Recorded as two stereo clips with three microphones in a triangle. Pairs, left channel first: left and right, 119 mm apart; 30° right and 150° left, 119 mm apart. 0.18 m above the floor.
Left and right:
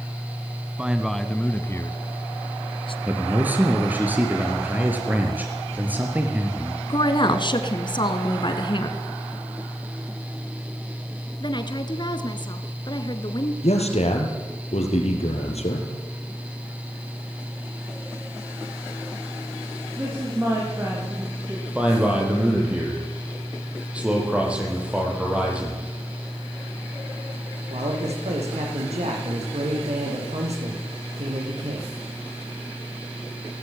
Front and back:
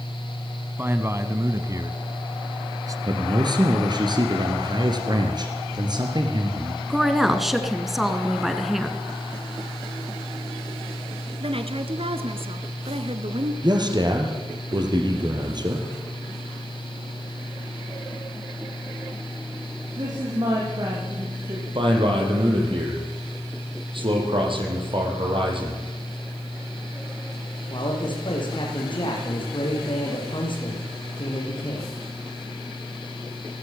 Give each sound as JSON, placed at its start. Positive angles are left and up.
{"t": 0.8, "sound": "a man speaking", "azimuth_deg": -155, "distance_m": 1.1}
{"t": 3.1, "sound": "a man speaking", "azimuth_deg": -160, "distance_m": 3.5}
{"t": 6.9, "sound": "a woman speaking", "azimuth_deg": 65, "distance_m": 2.5}
{"t": 11.4, "sound": "a woman speaking", "azimuth_deg": 130, "distance_m": 2.0}
{"t": 13.6, "sound": "a man speaking", "azimuth_deg": 100, "distance_m": 4.5}
{"t": 20.0, "sound": "a woman speaking", "azimuth_deg": -160, "distance_m": 8.0}
{"t": 21.8, "sound": "a man speaking", "azimuth_deg": -170, "distance_m": 6.5}
{"t": 27.7, "sound": "a man speaking", "azimuth_deg": -75, "distance_m": 9.0}